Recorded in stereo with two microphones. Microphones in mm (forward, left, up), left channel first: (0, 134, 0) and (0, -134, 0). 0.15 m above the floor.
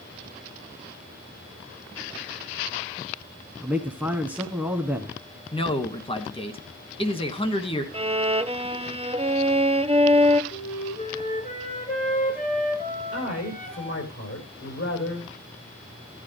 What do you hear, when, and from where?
3.6 s a man speaking: 5° right (ahead or behind), 1.1 m
5.5 s a man speaking: 20° left (ahead or behind), 1.1 m
7.9 s a violin: 25° right (ahead or behind), 0.6 m
10.5 s a flute: 30° left (ahead or behind), 3 m
13.1 s a man speaking: 65° left (ahead or behind), 4 m